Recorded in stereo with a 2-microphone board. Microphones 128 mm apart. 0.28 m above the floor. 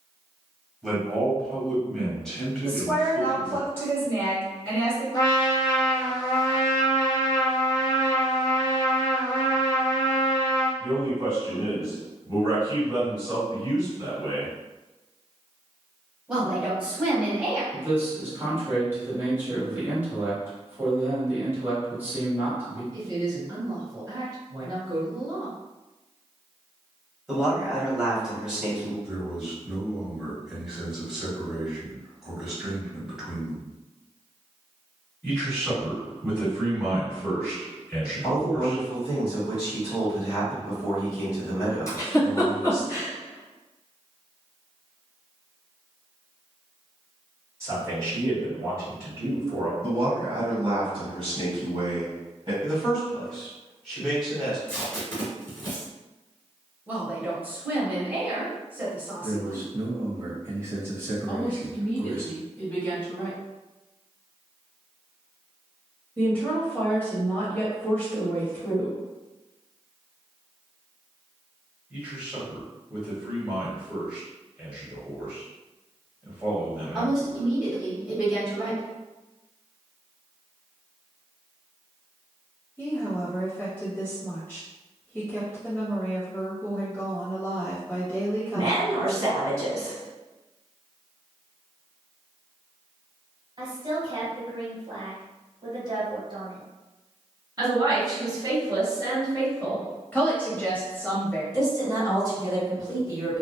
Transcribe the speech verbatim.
The squire now clucked to his nag, and as the The only question is, will Rakib let himself be used that way? Well, they don't swim in air. This is contrary to the nature of the intellect, for then the intellect would seem not to be. If it is an unlawful act, why not go to the law? The water adder laughed in her snaky. There was no longer any sense of separation or estrangement between them. Each recovered with a free mind first, and she all the wonderful things of which he told had happened before he came to the meadow. And when he was... Something she had been wanting to do for a... The water adder laughed in her snaky way. And in the first place, she makes a nest. Well, they don't swim in air, said the sausage. There was no longer any sense of separation. Almost immediately, it began to write. The internal fires had not yet forced their way through. Eat your supper with a free mind first, answered the horse, and followed them. Almost immediately, it began to write. He, however, effected this much. He kept the memory of her who had gone alive by daily coming. Men are savages. I still kept the green flag with a dove whipped on it. As a wife, she was faithless and faithful. Kullak suggests some bear. This did not altogether complete the European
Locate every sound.
0.8 s a man speaking: 5° left (ahead or behind), 1.2 m
2.6 s a woman speaking: 15° left (ahead or behind), 1.4 m
5.1 s a trumpet: 35° left (ahead or behind), 0.7 m
10.8 s a man speaking: 35° left (ahead or behind), 2.0 m
16.3 s a woman speaking: 10° right (ahead or behind), 1.3 m
17.7 s a man speaking: 20° right (ahead or behind), 1.4 m
22.9 s a woman speaking: 35° right (ahead or behind), 1.9 m
27.3 s a man speaking: 5° right (ahead or behind), 1.3 m
29.0 s a man speaking: 5° right (ahead or behind), 1.6 m
35.2 s a man speaking: 20° left (ahead or behind), 1.8 m
38.2 s a man speaking: 30° left (ahead or behind), 1.0 m
41.9 s a giggle: 30° left (ahead or behind), 1.1 m
47.6 s a man speaking: 25° right (ahead or behind), 1.4 m
49.8 s a man speaking: 40° right (ahead or behind), 1.2 m
52.6 s a man speaking: 5° left (ahead or behind), 1.4 m
54.7 s tape being pulled: 15° left (ahead or behind), 1.4 m
56.9 s a woman speaking: 15° right (ahead or behind), 0.9 m
59.2 s a man speaking: 25° right (ahead or behind), 1.2 m
61.3 s a woman speaking: 15° left (ahead or behind), 1.3 m
66.2 s a woman speaking: 15° left (ahead or behind), 0.9 m
71.9 s a man speaking: 10° right (ahead or behind), 1.2 m
77.0 s a woman speaking: 5° right (ahead or behind), 1.3 m
82.8 s a woman speaking: 15° left (ahead or behind), 0.9 m
88.5 s a woman speaking: 35° right (ahead or behind), 1.5 m
93.6 s a woman speaking: 40° right (ahead or behind), 1.4 m
97.6 s a woman speaking: 35° right (ahead or behind), 1.7 m
100.1 s a woman speaking: 15° left (ahead or behind), 1.0 m
101.5 s a woman speaking: 35° right (ahead or behind), 1.8 m